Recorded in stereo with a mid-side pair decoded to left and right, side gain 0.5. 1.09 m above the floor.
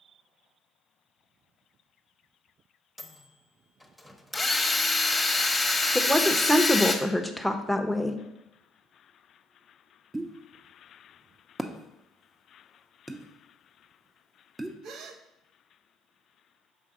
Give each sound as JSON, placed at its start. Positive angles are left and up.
{"t": 3.0, "sound": "a microwave", "azimuth_deg": -5, "distance_m": 0.9}
{"t": 4.3, "sound": "a drill", "azimuth_deg": 10, "distance_m": 1.0}
{"t": 6.0, "sound": "a woman speaking", "azimuth_deg": -5, "distance_m": 0.8}
{"t": 10.1, "sound": "a pop", "azimuth_deg": -15, "distance_m": 0.7}
{"t": 14.8, "sound": "a gasp", "azimuth_deg": -70, "distance_m": 0.6}